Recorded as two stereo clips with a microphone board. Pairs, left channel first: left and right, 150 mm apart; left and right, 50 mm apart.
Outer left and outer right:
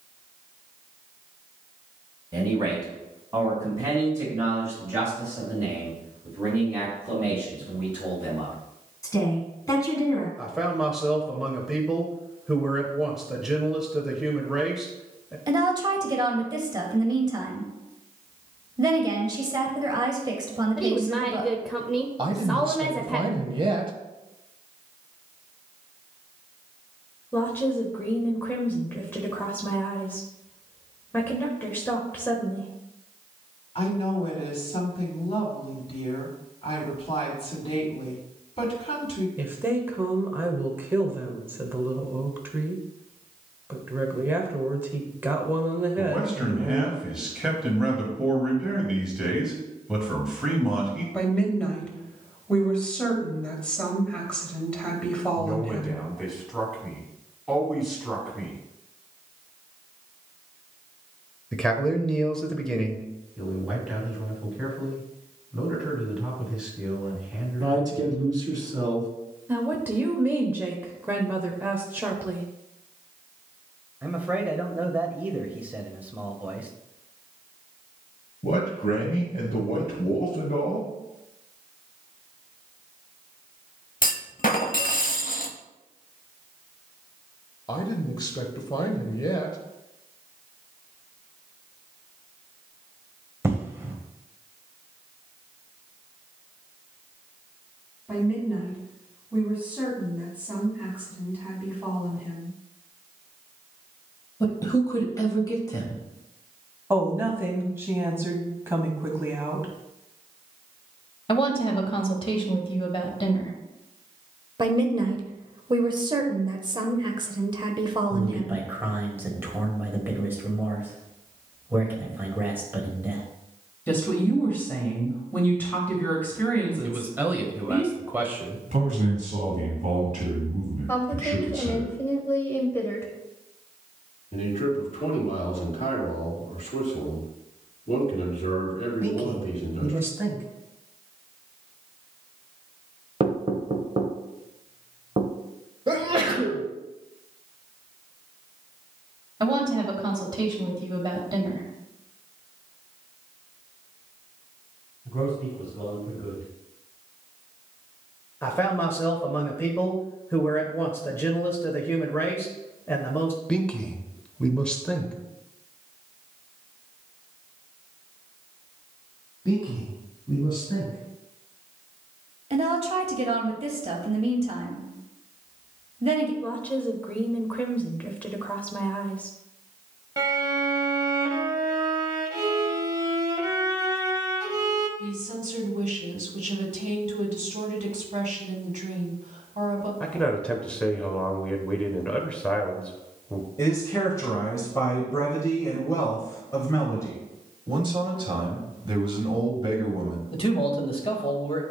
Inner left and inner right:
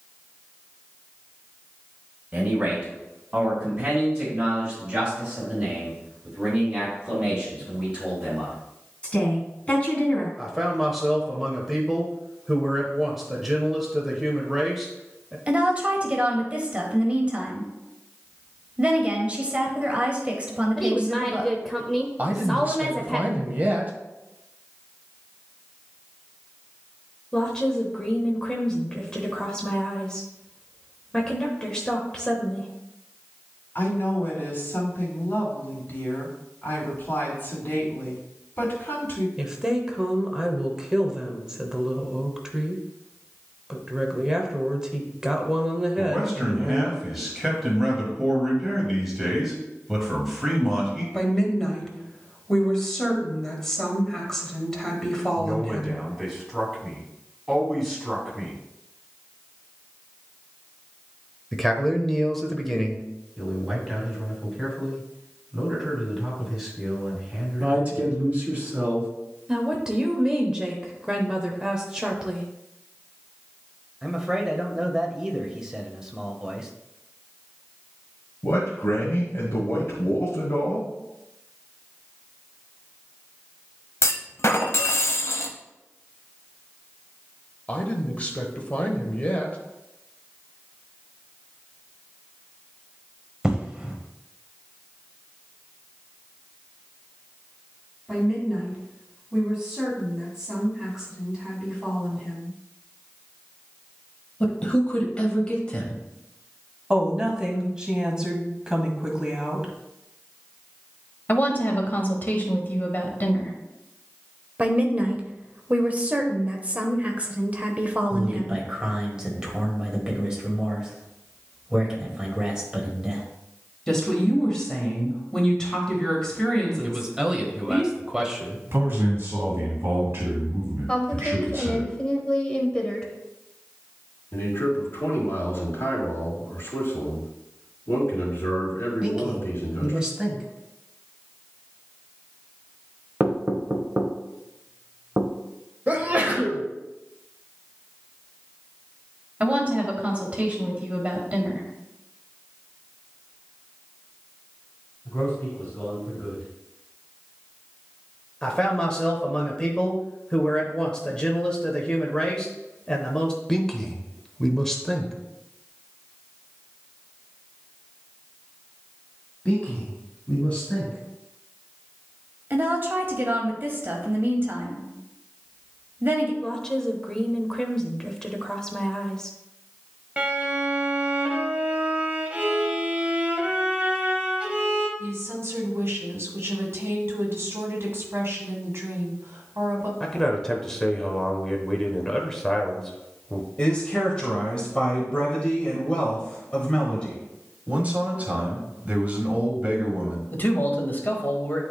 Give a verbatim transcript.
At any rate, our companions acknowledged the justice of the name with ringing acclamations when we told them of it. Stay. That's your dinner. I found myself among a people who were at once the gentlest of the human race. And I'll try to get on with this stuff in the meantime. Then again, she sat with her eyes fixed upon the pages. He was mighty good company. I didn't solemn as a him yet. Blotches of green and crimson drifted across my eyes. My conductor stopped suddenly. I know it is something lovely, dear, I replied sedately. But come to... If they come, I will kill them, said the little oak tree. But directly afterwards, he got one on the head. The western half is kept in rather poor repair these days, but from Fremont he... By midnight, we were certain that some accident had befallen him. No, madame, they struck me. Always struck me. The cavalier kneels at the beginning. Billy wiped out his rifle carefully, loaded her to the top of his skill, and handed her... Try to get loose yourself. Now what do you mean, Jake? Grandmother asked sharply. I'm afraid I don't know that either, he said in a small voice. What, Granny, and the white wolf and all? I didn't expect to find him yet. By midnight, we were certain that some accident had befallen him. But who could ever get them? Oh, nothing, she answered, coming quickly out. I want to have a consultation with you about dinner. By midnight, we were certain that some accident had befallen him. Wounded by crimes and torn by the bitterest remorse, where can I find rest but in death? Just what you were saying when you talked of your experiences. It was Elliot who asked the question. Tarzan saw the involuntary movement. Complicated and infinitely embittered. In a trip of twenty miles in Cairo or Switzerland, one can observe every Mickey, one of these industrials. You must think. I want to have a consultation with you about dinner. Grosbeak was gone for good. I found myself among a people who were at once the gentlest of the human race and the most... Binky, we must think. Binky, we must think. And I'll try to get on with this stuff in the meantime. Then again, blotches of green and crimson drifted across my eyes. These censored wishes, which have attained to a distorted expression in the dream, are above... I cannot attempt to say how long we had waited in utter silence. It is characterized by brevity and wealth of melody. Once on a time, there was an old beggar woman. The tumult and the scuffle were...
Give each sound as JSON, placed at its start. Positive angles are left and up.
{"t": 2.3, "sound": "a man speaking", "side_deg": -30, "distance_m": 2.0}
{"t": 9.0, "sound": "a woman speaking", "side_deg": 25, "distance_m": 3.0}
{"t": 10.4, "sound": "a man speaking", "side_deg": -5, "distance_m": 1.0}
{"t": 15.5, "sound": "a woman speaking", "side_deg": -30, "distance_m": 1.6}
{"t": 20.8, "sound": "a woman speaking", "side_deg": 0, "distance_m": 0.8}
{"t": 22.2, "sound": "a man speaking", "side_deg": -35, "distance_m": 1.3}
{"t": 27.3, "sound": "a woman speaking", "side_deg": 15, "distance_m": 1.0}
{"t": 33.8, "sound": "a woman speaking", "side_deg": 40, "distance_m": 3.0}
{"t": 39.4, "sound": "a woman speaking", "side_deg": -15, "distance_m": 1.0}
{"t": 46.0, "sound": "a man speaking", "side_deg": -5, "distance_m": 1.7}
{"t": 51.1, "sound": "a woman speaking", "side_deg": 5, "distance_m": 1.8}
{"t": 55.4, "sound": "a man speaking", "side_deg": 0, "distance_m": 3.0}
{"t": 61.5, "sound": "a man speaking", "side_deg": 5, "distance_m": 1.0}
{"t": 63.4, "sound": "a man speaking", "side_deg": -5, "distance_m": 3.0}
{"t": 67.6, "sound": "a man speaking", "side_deg": -25, "distance_m": 3.5}
{"t": 69.5, "sound": "a woman speaking", "side_deg": -15, "distance_m": 0.8}
{"t": 74.0, "sound": "a man speaking", "side_deg": -10, "distance_m": 1.1}
{"t": 78.4, "sound": "a man speaking", "side_deg": 55, "distance_m": 1.5}
{"t": 84.0, "sound": "a clunk", "side_deg": 65, "distance_m": 0.7}
{"t": 87.7, "sound": "a man speaking", "side_deg": 25, "distance_m": 1.0}
{"t": 93.4, "sound": "an explosion", "side_deg": -15, "distance_m": 1.3}
{"t": 98.1, "sound": "a woman speaking", "side_deg": -10, "distance_m": 2.5}
{"t": 104.4, "sound": "a man speaking", "side_deg": 25, "distance_m": 1.3}
{"t": 106.9, "sound": "a woman speaking", "side_deg": -15, "distance_m": 1.9}
{"t": 111.3, "sound": "a woman speaking", "side_deg": 35, "distance_m": 1.4}
{"t": 114.6, "sound": "a woman speaking", "side_deg": -30, "distance_m": 1.0}
{"t": 118.1, "sound": "a man speaking", "side_deg": -15, "distance_m": 1.5}
{"t": 123.9, "sound": "a woman speaking", "side_deg": 15, "distance_m": 1.7}
{"t": 126.8, "sound": "a man speaking", "side_deg": -15, "distance_m": 1.3}
{"t": 128.7, "sound": "a man speaking", "side_deg": -55, "distance_m": 2.5}
{"t": 130.9, "sound": "a woman speaking", "side_deg": 15, "distance_m": 1.3}
{"t": 134.3, "sound": "a man speaking", "side_deg": 50, "distance_m": 3.0}
{"t": 139.0, "sound": "a man speaking", "side_deg": -15, "distance_m": 1.9}
{"t": 143.2, "sound": "knocking", "side_deg": -40, "distance_m": 1.0}
{"t": 145.9, "sound": "a sneeze", "side_deg": -35, "distance_m": 1.5}
{"t": 149.4, "sound": "a woman speaking", "side_deg": -30, "distance_m": 1.9}
{"t": 155.1, "sound": "a man speaking", "side_deg": 15, "distance_m": 2.5}
{"t": 158.4, "sound": "a man speaking", "side_deg": 15, "distance_m": 0.9}
{"t": 163.5, "sound": "a man speaking", "side_deg": 5, "distance_m": 0.9}
{"t": 169.4, "sound": "a man speaking", "side_deg": 25, "distance_m": 3.5}
{"t": 172.5, "sound": "a woman speaking", "side_deg": -45, "distance_m": 1.8}
{"t": 176.4, "sound": "a woman speaking", "side_deg": 10, "distance_m": 1.0}
{"t": 180.2, "sound": "a violin", "side_deg": -25, "distance_m": 1.1}
{"t": 185.0, "sound": "a woman speaking", "side_deg": -55, "distance_m": 1.9}
{"t": 190.0, "sound": "a man speaking", "side_deg": 10, "distance_m": 0.9}
{"t": 193.6, "sound": "a man speaking", "side_deg": 20, "distance_m": 1.3}
{"t": 197.7, "sound": "a man speaking", "side_deg": -30, "distance_m": 1.9}
{"t": 200.3, "sound": "a man speaking", "side_deg": 40, "distance_m": 1.5}